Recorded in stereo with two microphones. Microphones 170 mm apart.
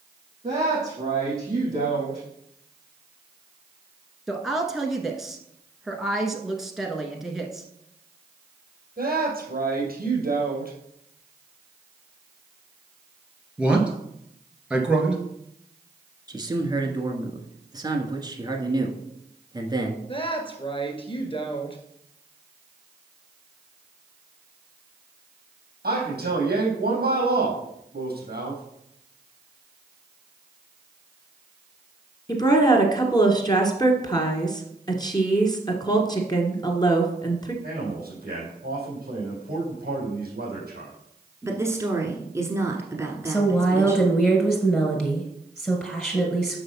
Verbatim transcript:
That's right, you don't. So I'll tell you this. Her eyes looked steadily into his. That's right, you don't. What? I cried. She soon heard a door move, the sound of which she hardly knew. And then... That's right, you don't. I can tell Yank one mile off, boasted Alf. He brought out a couple of Strasbourg pies, a cheese, a cold chicken, a loaf, and three... Animals, again, often play an important part in these weather charms. But this story is not about that. So wild and weird was the melody, so passionately sweet.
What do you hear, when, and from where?
0.4 s a woman speaking: 35° right (ahead or behind), 4 m
4.3 s a woman speaking: centre (ahead or behind), 1.2 m
9.0 s a woman speaking: 60° right (ahead or behind), 2.5 m
13.6 s a man speaking: 5° right (ahead or behind), 1.6 m
16.3 s a man speaking: 25° right (ahead or behind), 1.2 m
20.1 s a woman speaking: 30° left (ahead or behind), 1.6 m
25.8 s a man speaking: 65° right (ahead or behind), 4 m
32.3 s a woman speaking: 25° left (ahead or behind), 1.3 m
37.6 s a man speaking: 60° right (ahead or behind), 4.5 m
41.4 s a woman speaking: 15° right (ahead or behind), 1.1 m
43.2 s a woman speaking: 10° left (ahead or behind), 1.6 m